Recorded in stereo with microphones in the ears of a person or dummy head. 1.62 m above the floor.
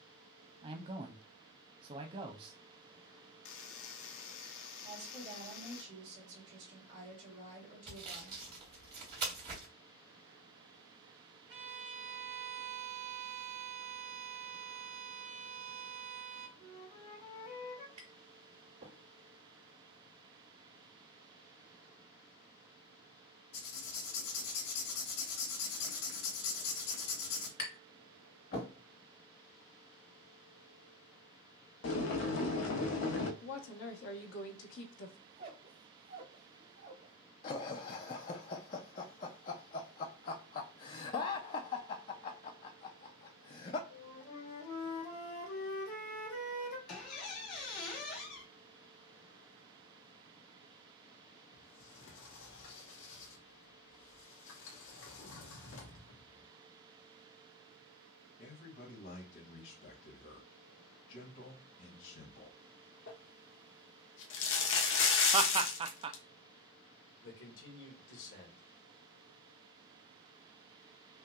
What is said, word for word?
I am going. So I goes. As for that I may choose, said Sir Tristram, either to ride or to abide. What on earth are you going to keep the... Everybody liked and respected her. Gentle and simple. The continued descent.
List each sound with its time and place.
0.6 s a man speaking: 35° right (ahead or behind), 0.7 m
3.5 s a buzzer: 70° left (ahead or behind), 0.9 m
4.8 s a woman speaking: 45° right (ahead or behind), 2.5 m
7.9 s sawing: 25° right (ahead or behind), 1.6 m
11.5 s a violin: 60° right (ahead or behind), 2.5 m
16.6 s a flute: 55° left (ahead or behind), 2.5 m
18.0 s tapping: 40° right (ahead or behind), 2.5 m
23.5 s writing: 60° left (ahead or behind), 2.5 m
27.6 s tapping: 50° left (ahead or behind), 2.5 m
31.8 s boiling: 70° left (ahead or behind), 0.8 m
33.4 s a woman speaking: 75° left (ahead or behind), 1.3 m
35.3 s a squeak: 30° right (ahead or behind), 0.7 m
37.4 s laughter: 25° left (ahead or behind), 0.5 m
43.9 s a flute: 70° left (ahead or behind), 2 m
46.9 s a squeak: 45° left (ahead or behind), 1.4 m
51.5 s a sliding door: 75° left (ahead or behind), 1.5 m
58.4 s a man speaking: 50° left (ahead or behind), 1.7 m
63.1 s crumpling: 70° left (ahead or behind), 1.3 m
65.3 s laughter: 30° right (ahead or behind), 0.6 m
67.2 s a man speaking: 65° left (ahead or behind), 1.8 m